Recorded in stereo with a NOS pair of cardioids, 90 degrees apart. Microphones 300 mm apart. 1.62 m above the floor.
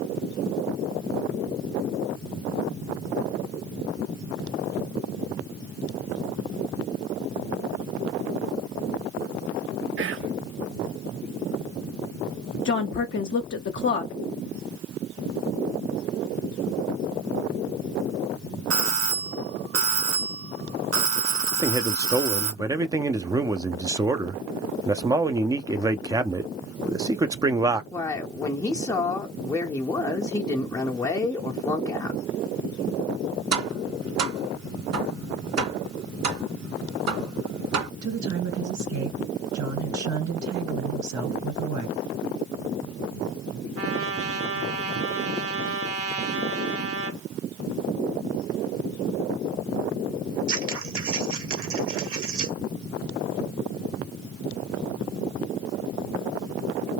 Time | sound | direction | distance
10.0 | whispering | 45° right | 0.7 m
12.7 | a woman speaking | 40° left | 0.7 m
18.7 | a doorbell | 55° right | 1.0 m
21.5 | a man speaking | 10° right | 0.5 m
27.9 | a woman speaking | 10° left | 0.7 m
33.5 | tapping | 65° right | 2 m
38.0 | a woman speaking | 65° right | 2 m
43.8 | a trumpet | 50° right | 1.0 m
50.5 | scissors | 45° right | 1.1 m